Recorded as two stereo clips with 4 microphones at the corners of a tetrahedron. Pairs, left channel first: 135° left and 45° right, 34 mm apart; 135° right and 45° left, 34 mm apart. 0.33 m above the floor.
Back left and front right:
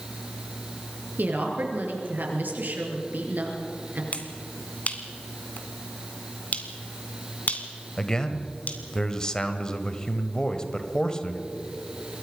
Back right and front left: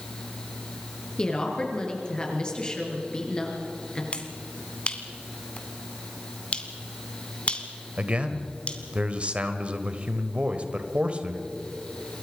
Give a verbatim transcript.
He had offered money to have Mister Sherwood beaten up. And again, there's a sound as of a human voice, but hoarser.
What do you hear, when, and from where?
1.2 s a woman speaking: 65° right, 5.5 m
4.1 s a finger snap: 170° left, 2 m
8.0 s a man speaking: 80° left, 1.7 m